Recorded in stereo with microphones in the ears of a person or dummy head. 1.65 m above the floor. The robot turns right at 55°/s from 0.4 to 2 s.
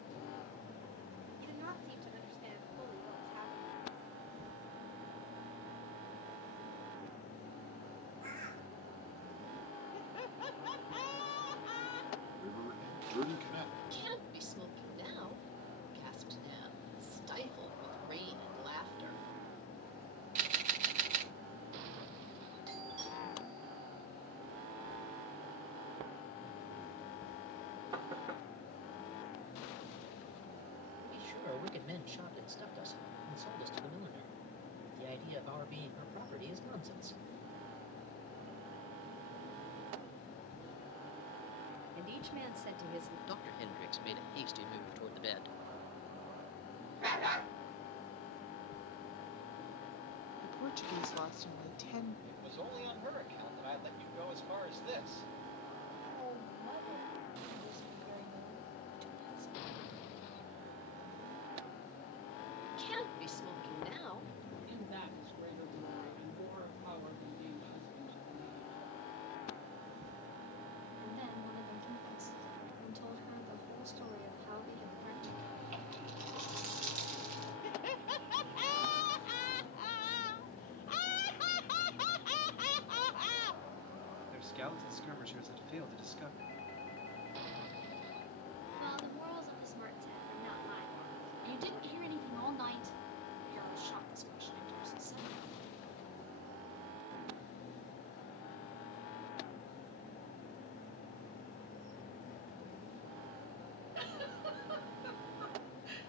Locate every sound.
1.4 s a woman speaking: 65° right, 3.5 m; by 3.8 s 30° right, 3.5 m
8.2 s a bird: 50° right (ahead or behind), 3 m
9.9 s laughter: 35° left (ahead or behind), 1.0 m
12.3 s a man speaking: 45° right (ahead or behind), 3 m
13.8 s a woman speaking: 25° right (ahead or behind), 3.5 m
20.4 s a camera shutter: 40° right (ahead or behind), 1.2 m
22.7 s a doorbell: 30° right (ahead or behind), 5 m
27.9 s knocking: 25° right (ahead or behind), 1.1 m
31.0 s a man speaking: 45° right (ahead or behind), 7 m
41.9 s a woman speaking: 45° right (ahead or behind), 0.8 m
43.3 s a man speaking: 60° left (ahead or behind), 0.5 m
47.0 s a dog barking: 55° right (ahead or behind), 5.5 m
50.4 s a woman speaking: 85° left, 0.8 m
52.2 s a man speaking: 40° right (ahead or behind), 7.5 m
56.0 s a woman speaking: 55° right (ahead or behind), 8 m
62.6 s a woman speaking: 5° left (ahead or behind), 1.8 m
64.7 s a woman speaking: 35° right (ahead or behind), 2.5 m
71.0 s a woman speaking: 40° right (ahead or behind), 5.5 m
75.2 s chewing: 45° right (ahead or behind), 3.5 m
77.6 s laughter: 45° left (ahead or behind), 0.7 m
84.3 s a man speaking: 10° right (ahead or behind), 2.5 m
86.4 s a doorbell: 60° left (ahead or behind), 1.3 m
88.8 s a woman speaking: 60° right (ahead or behind), 6 m
91.4 s a woman speaking: 60° right (ahead or behind), 3 m
104.0 s a giggle: 55° right (ahead or behind), 4.5 m